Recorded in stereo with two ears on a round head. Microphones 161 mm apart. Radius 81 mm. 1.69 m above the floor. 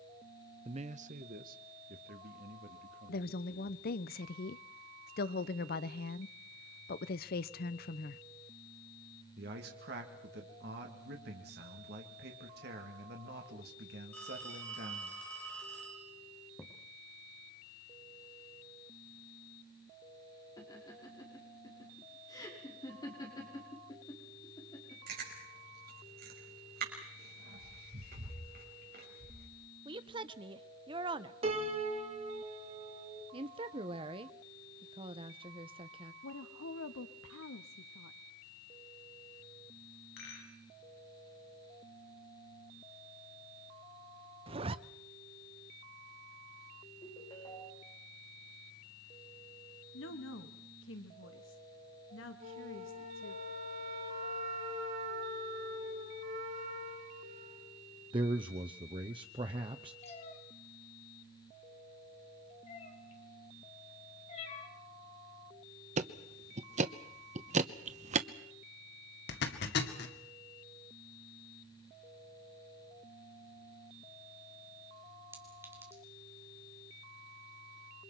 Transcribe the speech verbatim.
And may I say this, if there be anybody to come... There is only one thing, said he, still holding her by the hand, but with his face turned from her. The ice cracked with an odd ripping sound like paper tearing, and the Nautilus began settling down. Will you pledge me your honor? In February, he called after her sarcastically. What a horrible palace, he thought. No, no, came the voice, now curiously too. Theirs was the race, perhaps.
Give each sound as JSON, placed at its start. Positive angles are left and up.
{"t": 0.7, "sound": "a man speaking", "side_deg": -30, "distance_m": 0.7}
{"t": 3.1, "sound": "a woman speaking", "side_deg": 55, "distance_m": 0.8}
{"t": 9.4, "sound": "a man speaking", "side_deg": -60, "distance_m": 2.5}
{"t": 14.1, "sound": "a phone ringing", "side_deg": 10, "distance_m": 5.0}
{"t": 16.6, "sound": "a thud", "side_deg": 10, "distance_m": 4.0}
{"t": 20.6, "sound": "laughter", "side_deg": 20, "distance_m": 5.0}
{"t": 25.1, "sound": "chewing", "side_deg": -55, "distance_m": 5.5}
{"t": 29.9, "sound": "a woman speaking", "side_deg": -25, "distance_m": 1.0}
{"t": 31.4, "sound": "a piano", "side_deg": -35, "distance_m": 2.5}
{"t": 33.3, "sound": "a woman speaking", "side_deg": -30, "distance_m": 1.1}
{"t": 36.2, "sound": "a woman speaking", "side_deg": 85, "distance_m": 1.0}
{"t": 40.2, "sound": "a rattle", "side_deg": 60, "distance_m": 5.5}
{"t": 44.5, "sound": "a zipper", "side_deg": -30, "distance_m": 0.7}
{"t": 47.0, "sound": "a ringtone", "side_deg": 25, "distance_m": 4.5}
{"t": 49.9, "sound": "a woman speaking", "side_deg": 80, "distance_m": 2.5}
{"t": 52.4, "sound": "a flute", "side_deg": -45, "distance_m": 4.0}
{"t": 58.1, "sound": "a man speaking", "side_deg": -30, "distance_m": 0.8}
{"t": 60.0, "sound": "a cat meowing", "side_deg": 35, "distance_m": 3.0}
{"t": 66.0, "sound": "ticking", "side_deg": -40, "distance_m": 1.0}
{"t": 69.3, "sound": "a zipper", "side_deg": 65, "distance_m": 2.5}
{"t": 75.3, "sound": "a clink", "side_deg": -15, "distance_m": 3.5}